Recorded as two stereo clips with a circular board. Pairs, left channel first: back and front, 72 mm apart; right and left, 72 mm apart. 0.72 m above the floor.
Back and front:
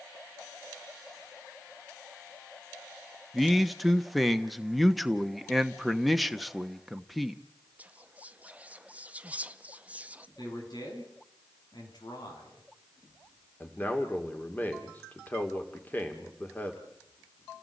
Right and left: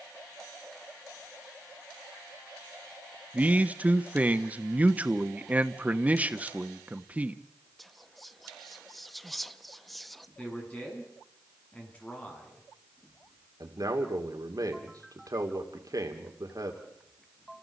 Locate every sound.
3.3 s a man speaking: 90° left, 1.0 m
7.8 s whispering: 5° right, 0.7 m
10.4 s a man speaking: 160° right, 8 m
13.6 s a man speaking: 120° left, 2.5 m